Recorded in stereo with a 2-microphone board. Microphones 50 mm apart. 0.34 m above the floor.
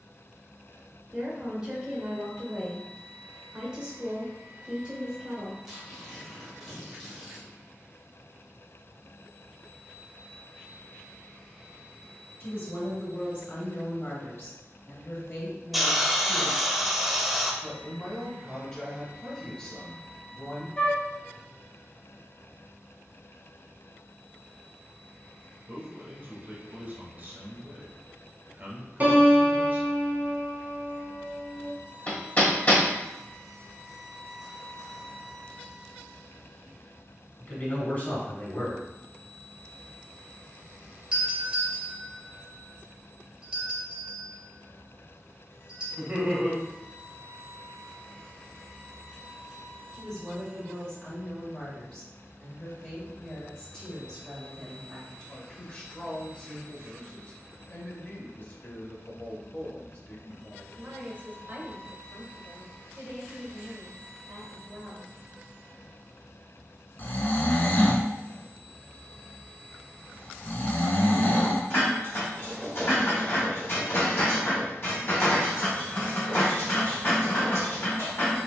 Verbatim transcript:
Thereupon Turkey and I walked away, I to school, he to his kettle. She was one of the world's unknown martyrs, and her fate made us But in my old cottage I had plenty of sun, though I'm... Both weddings will take place on the same day. And could be no worse off than they were. She was one of the world's unknown martyrs, and her fate merits tears rather than are two strong, simple verses, and indeed the spirit of the whole poem is dignified. Marius was fighting for comfortable. Did Antony marry? That as well.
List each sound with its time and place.
1.1 s a woman speaking: 20° right (ahead or behind), 1.0 m
5.7 s tearing paper: 5° right (ahead or behind), 1.4 m
12.4 s a woman speaking: 50° left (ahead or behind), 1.2 m
15.7 s a hiss: 5° right (ahead or behind), 0.5 m
17.6 s a man speaking: 20° left (ahead or behind), 1.2 m
20.8 s a flute: 35° left (ahead or behind), 0.7 m
25.7 s a man speaking: 40° right (ahead or behind), 1.3 m
29.0 s a piano: 35° right (ahead or behind), 1.0 m
32.1 s hammering: 30° left (ahead or behind), 1.0 m
37.4 s a man speaking: 35° left (ahead or behind), 1.5 m
41.1 s a doorbell: 20° right (ahead or behind), 1.4 m
46.0 s laughter: 30° right (ahead or behind), 1.9 m
49.9 s a woman speaking: 20° left (ahead or behind), 1.5 m
55.3 s a man speaking: 25° left (ahead or behind), 0.9 m
60.8 s a woman speaking: 40° right (ahead or behind), 1.2 m
67.0 s snoring: 40° left (ahead or behind), 0.7 m
71.7 s dishes clattering: 50° left (ahead or behind), 1.8 m